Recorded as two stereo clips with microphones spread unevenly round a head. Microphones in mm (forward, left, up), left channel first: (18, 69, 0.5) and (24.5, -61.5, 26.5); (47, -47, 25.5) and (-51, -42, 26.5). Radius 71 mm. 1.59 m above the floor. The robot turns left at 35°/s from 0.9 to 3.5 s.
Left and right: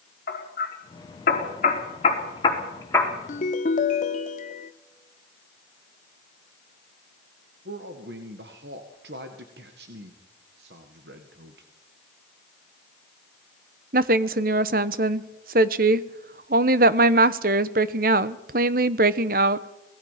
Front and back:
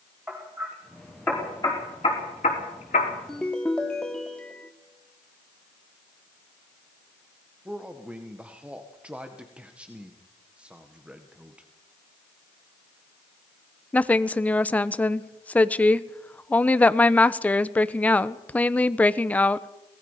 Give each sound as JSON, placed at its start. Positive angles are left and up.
{"t": 0.3, "sound": "hammering", "azimuth_deg": 90, "distance_m": 3.5}
{"t": 3.3, "sound": "a ringtone", "azimuth_deg": 85, "distance_m": 1.4}
{"t": 7.7, "sound": "a man speaking", "azimuth_deg": -105, "distance_m": 1.7}
{"t": 13.9, "sound": "a woman speaking", "azimuth_deg": -80, "distance_m": 0.9}